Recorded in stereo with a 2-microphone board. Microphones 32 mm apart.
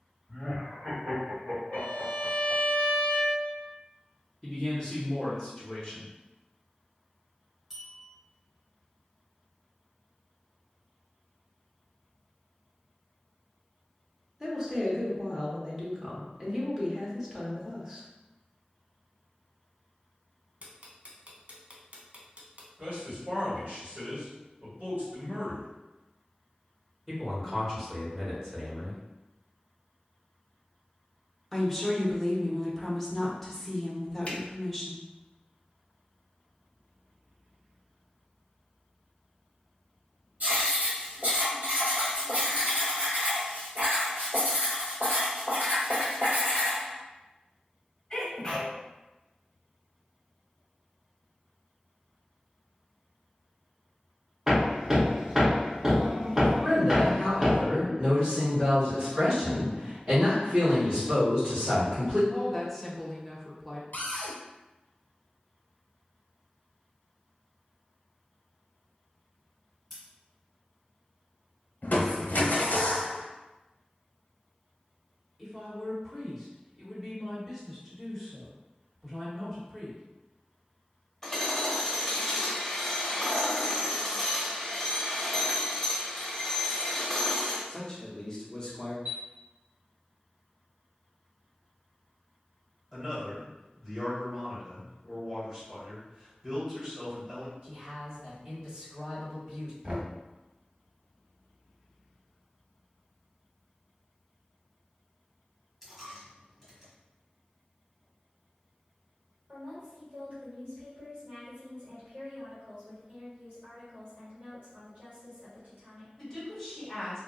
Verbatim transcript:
He began to see more of the situation. They will stay a good while when they do come, and he will be half his time with us. Festus Barley, she says. A bloke's been murdered. People unconsciously admit it, said Amory. I am sure you believe me when I promise not to see him without your permission. Noticing Belle's expression and not feeling disposed to side completely. Oh, that's simple enough, replied. If I were a priest, it would be my business to do so, but I'm not a priest. Such, at least, was Squire. Another, the Argyroneta, or water spider, builds herself an elegant. She has that indescribable beauty. For months, he filled the newspapers, magazines, and periodicals with interviews, articles, and notes on the justice of the Teutonic. The Duke of She asked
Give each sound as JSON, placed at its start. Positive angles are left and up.
{"t": 0.3, "sound": "laughter", "side_deg": -45, "distance_m": 1.5}
{"t": 1.7, "sound": "a violin", "side_deg": 70, "distance_m": 0.6}
{"t": 4.4, "sound": "a man speaking", "side_deg": 5, "distance_m": 0.8}
{"t": 7.7, "sound": "a bell", "side_deg": -15, "distance_m": 1.9}
{"t": 14.4, "sound": "a woman speaking", "side_deg": -15, "distance_m": 0.9}
{"t": 20.6, "sound": "ticking", "side_deg": -45, "distance_m": 0.6}
{"t": 22.8, "sound": "a man speaking", "side_deg": -50, "distance_m": 1.7}
{"t": 27.1, "sound": "a man speaking", "side_deg": -20, "distance_m": 1.9}
{"t": 31.5, "sound": "a woman speaking", "side_deg": 5, "distance_m": 0.7}
{"t": 34.2, "sound": "a finger snap", "side_deg": 40, "distance_m": 0.8}
{"t": 40.4, "sound": "writing", "side_deg": -65, "distance_m": 1.7}
{"t": 48.1, "sound": "a sneeze", "side_deg": 20, "distance_m": 1.2}
{"t": 54.5, "sound": "hammering", "side_deg": -15, "distance_m": 0.7}
{"t": 56.6, "sound": "a woman speaking", "side_deg": -35, "distance_m": 1.8}
{"t": 62.3, "sound": "a woman speaking", "side_deg": 5, "distance_m": 0.7}
{"t": 63.9, "sound": "a cupboard door", "side_deg": 65, "distance_m": 0.7}
{"t": 69.9, "sound": "scissors", "side_deg": -10, "distance_m": 1.9}
{"t": 71.8, "sound": "crushing", "side_deg": 60, "distance_m": 0.8}
{"t": 75.4, "sound": "a woman speaking", "side_deg": -5, "distance_m": 1.2}
{"t": 81.2, "sound": "hammering", "side_deg": 15, "distance_m": 0.8}
{"t": 87.7, "sound": "a man speaking", "side_deg": 25, "distance_m": 0.8}
{"t": 89.0, "sound": "a chime", "side_deg": -70, "distance_m": 1.3}
{"t": 92.9, "sound": "a man speaking", "side_deg": -20, "distance_m": 1.8}
{"t": 97.6, "sound": "a man speaking", "side_deg": -40, "distance_m": 1.8}
{"t": 99.8, "sound": "knocking", "side_deg": -30, "distance_m": 1.3}
{"t": 105.8, "sound": "a dropped coin", "side_deg": -10, "distance_m": 1.1}
{"t": 109.5, "sound": "a woman speaking", "side_deg": -55, "distance_m": 1.7}
{"t": 116.2, "sound": "a woman speaking", "side_deg": 0, "distance_m": 1.4}